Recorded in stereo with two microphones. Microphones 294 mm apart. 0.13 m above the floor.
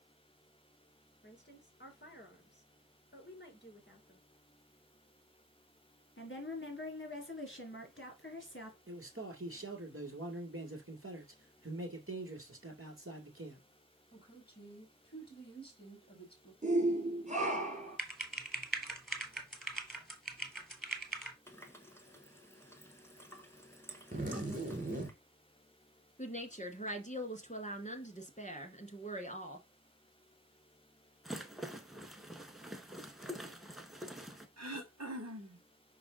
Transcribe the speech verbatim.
For instance, our firearms, but we might do without them. And then, remembering the resolution marked out for herself, it was thought he sheltered those wandering bands of Confederates who make it dangerous to step outside the camp. Okochee, true to the instinct of its book. Good-natured, her ideal was to allow none to despair and to worry all.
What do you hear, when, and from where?
1.2 s a woman speaking: 40° left (ahead or behind), 2.5 m
6.2 s a woman speaking: 45° left (ahead or behind), 2.0 m
8.9 s a man speaking: 50° right (ahead or behind), 2 m
14.1 s a woman speaking: 35° left (ahead or behind), 4 m
16.6 s a shout: 25° right (ahead or behind), 2 m
18.0 s typing on a keyboard: centre (ahead or behind), 1.8 m
21.5 s a running tap: 10° left (ahead or behind), 1.1 m
24.1 s a zipper: 30° right (ahead or behind), 1.8 m
26.2 s a woman speaking: 25° left (ahead or behind), 1.2 m
31.2 s a rattle: centre (ahead or behind), 1.0 m
34.6 s throat clearing: 70° right (ahead or behind), 1.5 m